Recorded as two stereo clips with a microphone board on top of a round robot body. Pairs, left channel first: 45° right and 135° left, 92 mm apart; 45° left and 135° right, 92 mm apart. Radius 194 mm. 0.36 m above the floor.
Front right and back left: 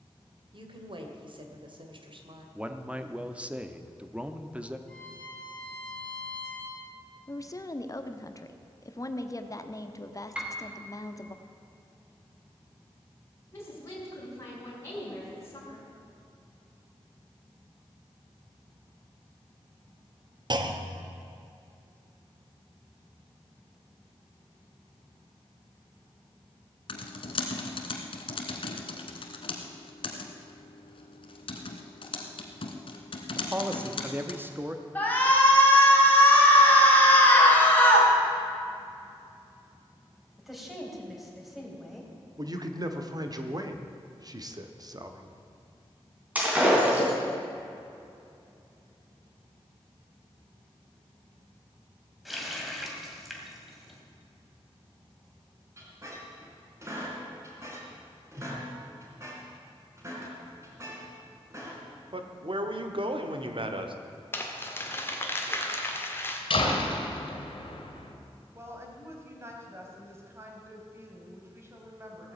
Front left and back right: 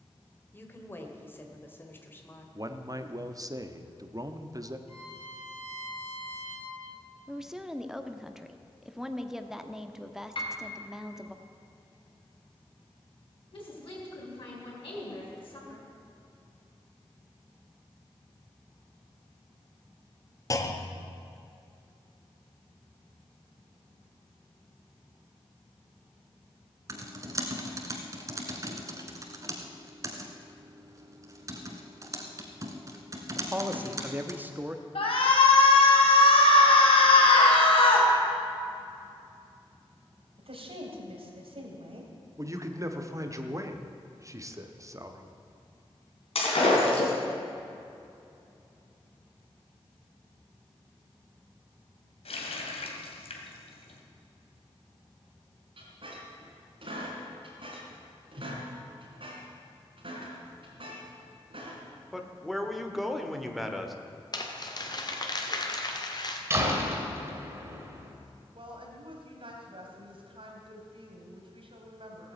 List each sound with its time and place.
0.5 s a woman speaking: 110° left, 2.5 m
2.5 s a man speaking: 155° right, 1.2 m
4.9 s a violin: 35° left, 4 m
7.3 s a woman speaking: 55° right, 1.3 m
10.3 s a piano: 60° left, 3 m
13.5 s a woman speaking: 15° left, 4 m
20.5 s a clunk: 95° left, 1.2 m
26.9 s typing on a keyboard: 80° right, 1.1 m
33.4 s a man speaking: 175° left, 1.1 m
35.0 s a shout: 30° left, 4.5 m
40.4 s a woman speaking: 135° right, 3 m
42.4 s a man speaking: 175° left, 1.3 m
46.4 s breaking glass: 60° left, 3.5 m
52.2 s a running tap: 45° left, 2 m
55.8 s a squeak: 165° right, 4 m
62.1 s a man speaking: 135° left, 1.6 m
64.3 s crumpling: 15° left, 2 m
66.5 s a door slam: 70° right, 2.5 m
68.5 s a woman speaking: 160° right, 3 m